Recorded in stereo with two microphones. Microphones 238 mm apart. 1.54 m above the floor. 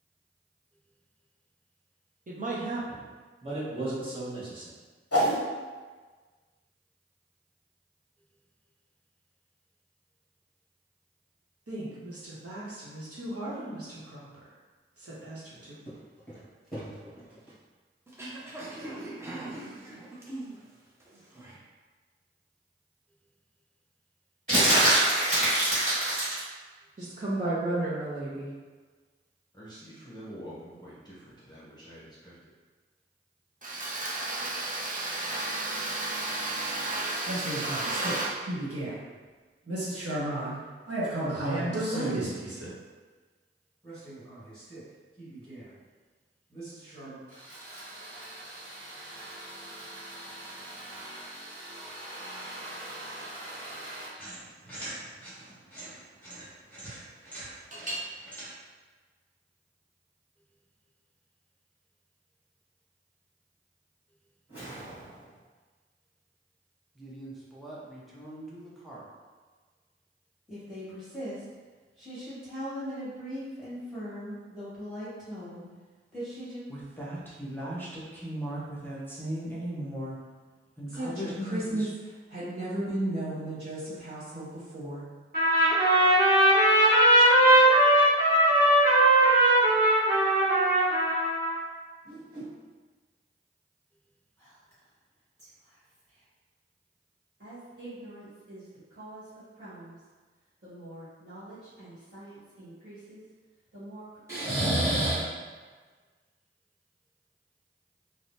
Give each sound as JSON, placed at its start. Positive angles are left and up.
{"t": 2.3, "sound": "a man speaking", "side_deg": -35, "distance_m": 0.6}
{"t": 5.1, "sound": "a whoosh", "side_deg": 75, "distance_m": 0.5}
{"t": 11.7, "sound": "a woman speaking", "side_deg": -75, "distance_m": 0.8}
{"t": 15.8, "sound": "footsteps", "side_deg": 10, "distance_m": 1.6}
{"t": 18.1, "sound": "throat clearing", "side_deg": -10, "distance_m": 0.5}
{"t": 24.5, "sound": "crumpling", "side_deg": -35, "distance_m": 2.0}
{"t": 27.0, "sound": "a woman speaking", "side_deg": -30, "distance_m": 0.6}
{"t": 29.5, "sound": "a man speaking", "side_deg": 15, "distance_m": 0.9}
{"t": 33.6, "sound": "sawing", "side_deg": -35, "distance_m": 0.5}
{"t": 37.3, "sound": "a man speaking", "side_deg": -75, "distance_m": 1.1}
{"t": 41.3, "sound": "a man speaking", "side_deg": -80, "distance_m": 0.8}
{"t": 43.8, "sound": "a man speaking", "side_deg": 5, "distance_m": 1.7}
{"t": 47.3, "sound": "sawing", "side_deg": 10, "distance_m": 1.3}
{"t": 54.2, "sound": "a squeak", "side_deg": 5, "distance_m": 1.0}
{"t": 57.7, "sound": "a clink", "side_deg": -35, "distance_m": 0.6}
{"t": 64.5, "sound": "a whoosh", "side_deg": -10, "distance_m": 1.8}
{"t": 67.0, "sound": "a man speaking", "side_deg": 0, "distance_m": 0.7}
{"t": 70.5, "sound": "a woman speaking", "side_deg": 0, "distance_m": 1.8}
{"t": 76.7, "sound": "a woman speaking", "side_deg": 10, "distance_m": 0.8}
{"t": 80.9, "sound": "a woman speaking", "side_deg": -45, "distance_m": 1.5}
{"t": 85.3, "sound": "a trumpet", "side_deg": -40, "distance_m": 1.5}
{"t": 92.0, "sound": "a whoosh", "side_deg": -40, "distance_m": 1.2}
{"t": 94.4, "sound": "whispering", "side_deg": 10, "distance_m": 1.8}
{"t": 97.4, "sound": "a woman speaking", "side_deg": -50, "distance_m": 1.3}
{"t": 104.3, "sound": "snoring", "side_deg": -10, "distance_m": 1.9}